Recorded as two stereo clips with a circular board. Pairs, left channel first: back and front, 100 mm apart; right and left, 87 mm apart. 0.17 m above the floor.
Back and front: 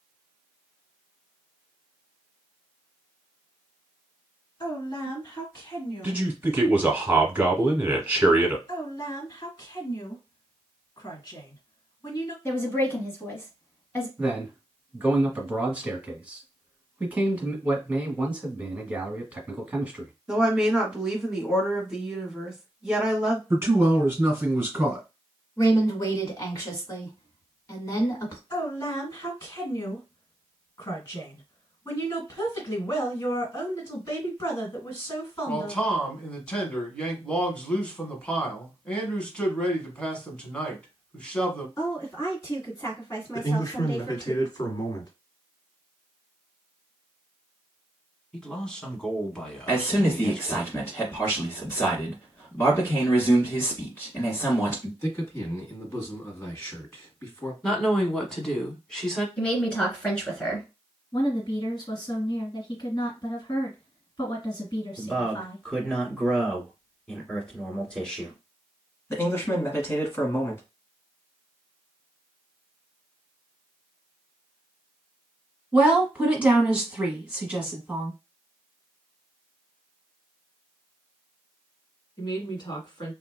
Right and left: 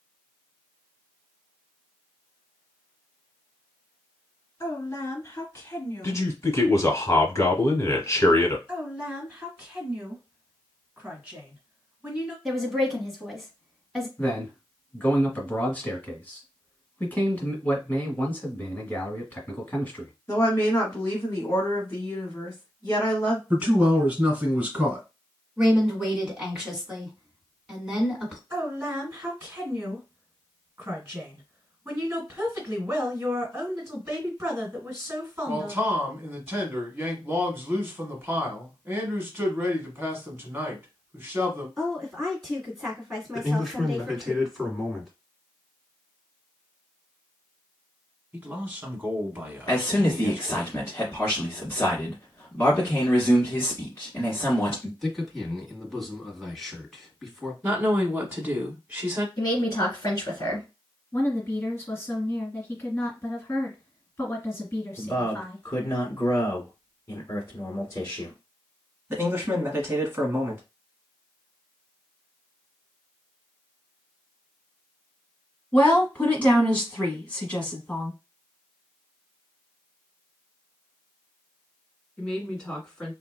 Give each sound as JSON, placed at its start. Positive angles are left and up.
{"t": 4.6, "sound": "a woman speaking", "azimuth_deg": -145, "distance_m": 1.9}
{"t": 6.0, "sound": "a man speaking", "azimuth_deg": -65, "distance_m": 1.3}
{"t": 8.7, "sound": "a woman speaking", "azimuth_deg": 160, "distance_m": 1.9}
{"t": 12.4, "sound": "a woman speaking", "azimuth_deg": 175, "distance_m": 1.1}
{"t": 14.2, "sound": "a man speaking", "azimuth_deg": -55, "distance_m": 1.2}
{"t": 20.3, "sound": "a woman speaking", "azimuth_deg": -75, "distance_m": 1.1}
{"t": 23.5, "sound": "a man speaking", "azimuth_deg": 35, "distance_m": 1.6}
{"t": 25.6, "sound": "a woman speaking", "azimuth_deg": 160, "distance_m": 1.9}
{"t": 28.5, "sound": "a woman speaking", "azimuth_deg": 145, "distance_m": 2.0}
{"t": 35.5, "sound": "a man speaking", "azimuth_deg": 110, "distance_m": 1.3}
{"t": 41.8, "sound": "a woman speaking", "azimuth_deg": 175, "distance_m": 1.7}
{"t": 43.3, "sound": "a man speaking", "azimuth_deg": 180, "distance_m": 2.0}
{"t": 48.3, "sound": "a man speaking", "azimuth_deg": 110, "distance_m": 1.1}
{"t": 49.7, "sound": "a man speaking", "azimuth_deg": -135, "distance_m": 1.3}
{"t": 55.0, "sound": "a man speaking", "azimuth_deg": -175, "distance_m": 1.4}
{"t": 57.6, "sound": "a woman speaking", "azimuth_deg": 100, "distance_m": 1.1}
{"t": 59.4, "sound": "a woman speaking", "azimuth_deg": -105, "distance_m": 1.4}
{"t": 61.1, "sound": "a woman speaking", "azimuth_deg": -150, "distance_m": 2.0}
{"t": 65.0, "sound": "a man speaking", "azimuth_deg": -105, "distance_m": 1.2}
{"t": 69.1, "sound": "a man speaking", "azimuth_deg": 130, "distance_m": 1.5}
{"t": 75.7, "sound": "a woman speaking", "azimuth_deg": -50, "distance_m": 1.1}
{"t": 82.2, "sound": "a woman speaking", "azimuth_deg": -170, "distance_m": 1.6}